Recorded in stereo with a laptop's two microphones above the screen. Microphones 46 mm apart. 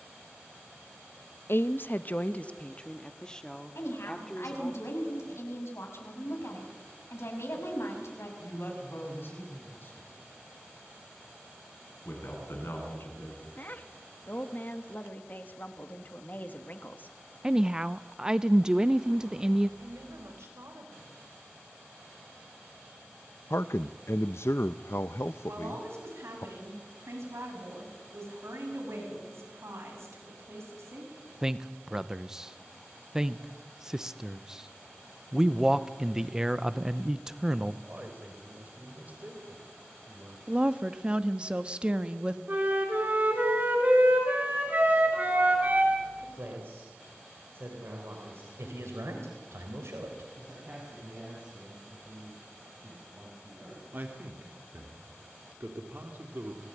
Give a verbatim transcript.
Ames had joined his patron at the show Anyhow, after his I'd been old doing these Indians watch more than look at it, and I made up my mind to write. You left vote this evening, Master. Without the knowledge of their... Ah, the old man's leathery face rumpled into a maze of wrinkles. Anyhow, I didn't do anything to the Indian. You never looked solid. Hearken and observe how healthily... While all this was happening, Prince Radivor was hurrying away with his prize to the place of safety. Think, brothers. Think, sisters. We walk in the air of an eternal... Lawford found himself staring with... Place, said Grandwise. If he is right, time will show it. I think, then, that the path of the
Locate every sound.
1.5 s a woman speaking: 60° left (ahead or behind), 0.8 m; by 4.8 s 10° left (ahead or behind), 3 m
3.8 s a woman speaking: 75° left (ahead or behind), 6.5 m
8.4 s a woman speaking: 55° left (ahead or behind), 7 m
12.1 s a man speaking: 65° left (ahead or behind), 9.5 m
13.6 s a woman speaking: 40° left (ahead or behind), 1.6 m
17.4 s a woman speaking: 15° right (ahead or behind), 0.6 m
19.8 s a woman speaking: 85° right, 5 m
23.5 s a man speaking: 70° left (ahead or behind), 0.5 m
25.5 s a woman speaking: 85° right, 8 m
31.4 s a man speaking: 10° right (ahead or behind), 0.8 m
37.8 s a man speaking: 35° right (ahead or behind), 5.5 m
40.5 s a woman speaking: 20° right (ahead or behind), 1.4 m
42.5 s a flute: 40° right (ahead or behind), 5 m
46.2 s a man speaking: 55° right (ahead or behind), 5.5 m
48.6 s a man speaking: 75° right (ahead or behind), 4 m
50.4 s a man speaking: 35° right (ahead or behind), 8.5 m
53.9 s a man speaking: 45° right (ahead or behind), 3 m